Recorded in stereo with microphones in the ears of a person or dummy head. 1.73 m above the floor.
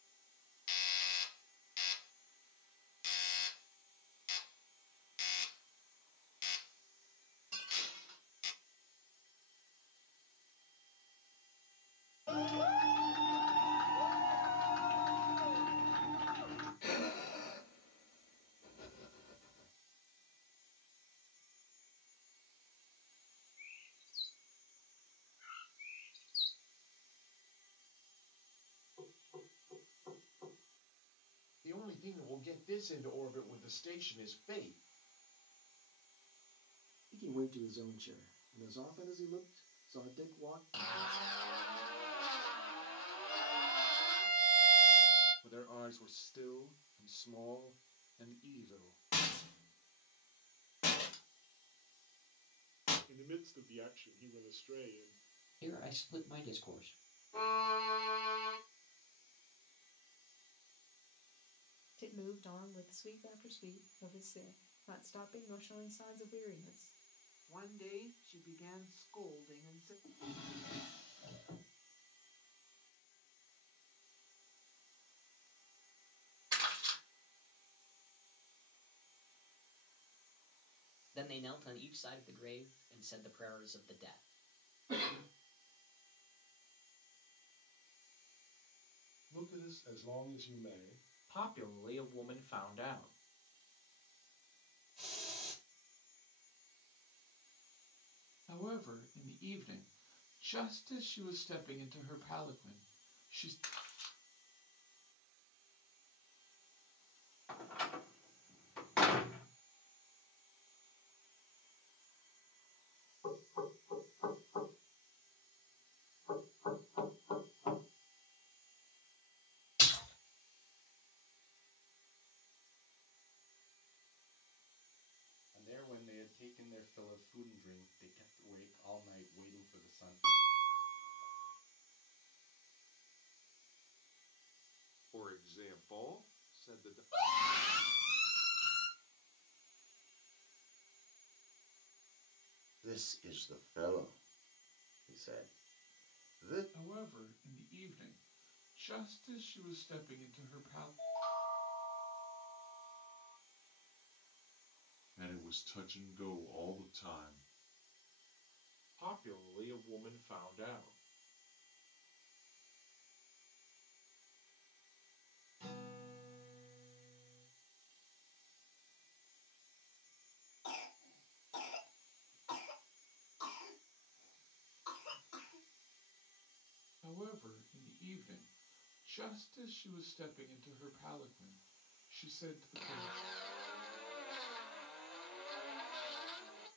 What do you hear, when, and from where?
0.7 s a doorbell: 50° left (ahead or behind), 0.5 m
7.5 s dishes clattering: 30° right (ahead or behind), 1.1 m
12.3 s a clap: 10° left (ahead or behind), 2.5 m
16.8 s breathing: 45° left (ahead or behind), 0.6 m
23.6 s a bird: 80° left, 0.6 m
29.0 s knocking: 5° right (ahead or behind), 2 m
31.6 s a man speaking: 20° left (ahead or behind), 1.3 m
37.1 s a man speaking: 40° right (ahead or behind), 0.5 m
40.7 s a zipper: 15° left (ahead or behind), 2.0 m
43.3 s a violin: 15° left (ahead or behind), 1.3 m
45.4 s a man speaking: 25° left (ahead or behind), 0.6 m
49.1 s a rattle: 40° left (ahead or behind), 0.9 m
53.1 s a man speaking: 40° right (ahead or behind), 0.8 m
55.6 s a man speaking: 30° left (ahead or behind), 1.5 m
57.3 s a violin: 10° left (ahead or behind), 1.2 m
62.0 s a woman speaking: 35° left (ahead or behind), 0.8 m
67.5 s a woman speaking: 10° left (ahead or behind), 0.7 m
70.0 s a drawer: 45° left (ahead or behind), 1.4 m
76.5 s crumpling: 20° right (ahead or behind), 1.4 m
81.1 s a man speaking: 5° left (ahead or behind), 1.2 m
84.9 s a cough: 25° right (ahead or behind), 2.5 m
89.3 s a man speaking: 15° left (ahead or behind), 1.9 m
91.3 s a man speaking: 35° left (ahead or behind), 1.1 m
95.0 s a hiss: centre (ahead or behind), 1.5 m
98.5 s a woman speaking: 20° left (ahead or behind), 1.9 m
103.6 s crumpling: 50° left (ahead or behind), 1.0 m
107.5 s a door slam: 5° left (ahead or behind), 1.0 m
113.2 s knocking: 25° left (ahead or behind), 1.6 m
119.8 s a splash: 15° left (ahead or behind), 1.7 m
125.5 s a man speaking: 45° left (ahead or behind), 1.1 m
130.2 s a piano: 30° right (ahead or behind), 0.8 m
135.1 s a man speaking: 30° left (ahead or behind), 0.5 m
137.1 s a scream: 35° left (ahead or behind), 1.4 m
142.8 s a man speaking: 40° right (ahead or behind), 0.6 m
146.7 s a woman speaking: 35° left (ahead or behind), 1.4 m
151.0 s a chime: 10° left (ahead or behind), 1.5 m
155.2 s a man speaking: 10° left (ahead or behind), 2.5 m
159.0 s a man speaking: 15° right (ahead or behind), 1.7 m
165.6 s a guitar: 30° right (ahead or behind), 2.5 m
170.6 s a cough: 80° left, 0.8 m
177.0 s a woman speaking: 5° right (ahead or behind), 2.5 m
182.8 s a zipper: centre (ahead or behind), 0.5 m